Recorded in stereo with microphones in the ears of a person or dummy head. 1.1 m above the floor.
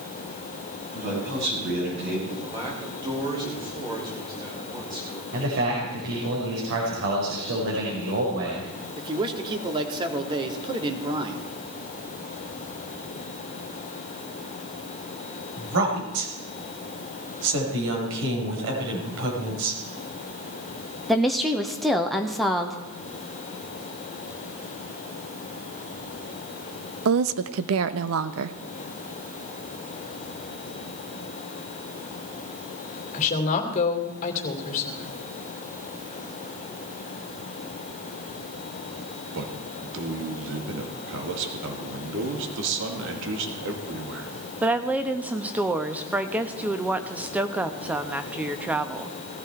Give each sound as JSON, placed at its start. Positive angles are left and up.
{"t": 0.9, "sound": "a man speaking", "side_deg": -60, "distance_m": 8.5}
{"t": 2.4, "sound": "a man speaking", "side_deg": -20, "distance_m": 5.5}
{"t": 5.3, "sound": "a man speaking", "side_deg": -70, "distance_m": 4.5}
{"t": 9.0, "sound": "a man speaking", "side_deg": -25, "distance_m": 2.5}
{"t": 15.6, "sound": "a woman speaking", "side_deg": -75, "distance_m": 5.0}
{"t": 21.1, "sound": "a woman speaking", "side_deg": 0, "distance_m": 0.9}
{"t": 27.1, "sound": "a woman speaking", "side_deg": -70, "distance_m": 0.9}
{"t": 33.1, "sound": "a woman speaking", "side_deg": 40, "distance_m": 2.5}
{"t": 39.3, "sound": "a man speaking", "side_deg": -65, "distance_m": 2.5}
{"t": 44.6, "sound": "a woman speaking", "side_deg": -10, "distance_m": 1.1}